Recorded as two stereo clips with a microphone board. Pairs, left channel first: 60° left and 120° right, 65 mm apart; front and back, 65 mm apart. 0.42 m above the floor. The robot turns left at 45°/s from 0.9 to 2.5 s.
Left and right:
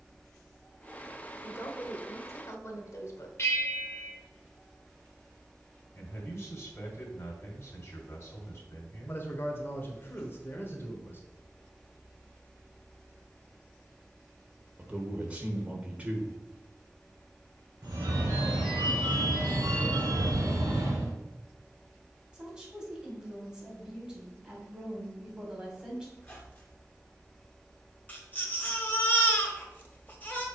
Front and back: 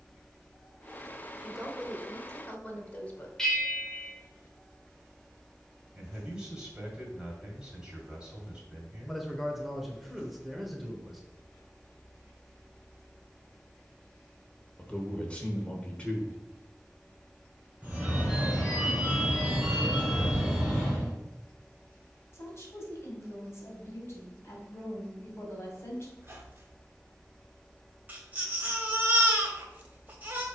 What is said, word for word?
Don't believe me. Take out one of those books. And have you suspected nothing since your vessel has been here? But as regards knowledge of truths, there is a due of wisdom. Otobu had seen the monkey too. Such was the influence of beauty at Rome before the last century.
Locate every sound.
1.3 s a woman speaking: 110° left, 1.2 m; by 3.3 s 60° left, 1.2 m
3.4 s a bell: 80° left, 1.1 m
5.9 s a man speaking: 105° left, 2 m
9.1 s a man speaking: 95° left, 1.3 m
14.8 s a man speaking: 60° right, 1.2 m
17.8 s a phone ringing: 100° right, 3 m
22.3 s a woman speaking: 45° right, 2 m
26.2 s a squeak: 125° left, 1.8 m
28.1 s a baby crying: 120° left, 1.3 m